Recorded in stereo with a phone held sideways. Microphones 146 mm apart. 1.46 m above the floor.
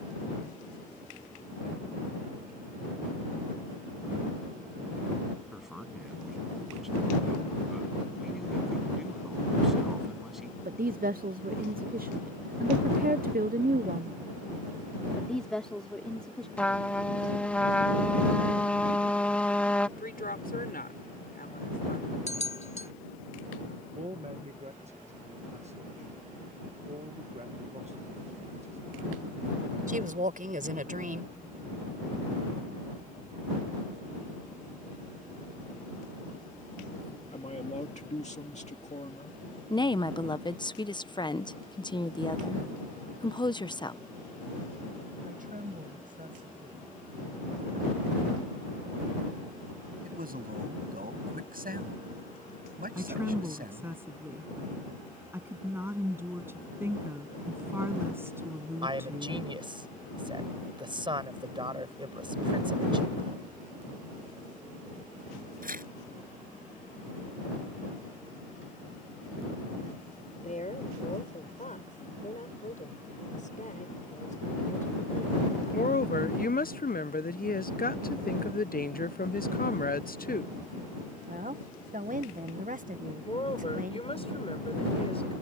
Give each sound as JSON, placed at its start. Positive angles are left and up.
{"t": 5.5, "sound": "a man speaking", "side_deg": -5}
{"t": 10.7, "sound": "a woman speaking", "side_deg": -80}
{"t": 15.2, "sound": "a woman speaking", "side_deg": 5}
{"t": 16.6, "sound": "a trumpet", "side_deg": 10}
{"t": 20.0, "sound": "a woman speaking", "side_deg": 85}
{"t": 22.3, "sound": "a bell", "side_deg": 50}
{"t": 24.0, "sound": "a man speaking", "side_deg": -50}
{"t": 29.9, "sound": "a woman speaking", "side_deg": -65}
{"t": 37.3, "sound": "a man speaking", "side_deg": 50}
{"t": 39.7, "sound": "a woman speaking", "side_deg": 30}
{"t": 45.3, "sound": "a woman speaking", "side_deg": -65}
{"t": 50.0, "sound": "a man speaking", "side_deg": -80}
{"t": 53.0, "sound": "a woman speaking", "side_deg": -15}
{"t": 58.8, "sound": "a man speaking", "side_deg": -35}
{"t": 65.6, "sound": "tearing paper", "side_deg": -75}
{"t": 70.3, "sound": "a woman speaking", "side_deg": 60}
{"t": 75.7, "sound": "a woman speaking", "side_deg": 80}
{"t": 81.3, "sound": "a woman speaking", "side_deg": -65}
{"t": 83.2, "sound": "a woman speaking", "side_deg": 40}